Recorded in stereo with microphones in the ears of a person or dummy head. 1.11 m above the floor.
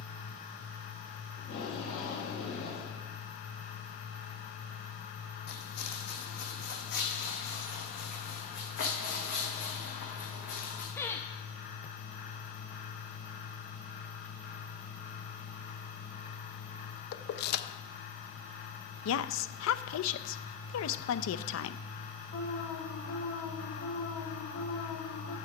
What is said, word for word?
Yes, have patience. There is plenty of time.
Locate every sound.
1.4 s tape being pulled: 80° left, 5.5 m
5.5 s footsteps: 60° left (ahead or behind), 2 m; by 10.8 s 65° left (ahead or behind), 4.5 m
10.9 s laughter: 10° left (ahead or behind), 0.7 m
17.1 s keys jangling: 60° left (ahead or behind), 0.7 m
19.1 s a woman speaking: 75° left (ahead or behind), 0.6 m
22.3 s an alarm: 75° left (ahead or behind), 3 m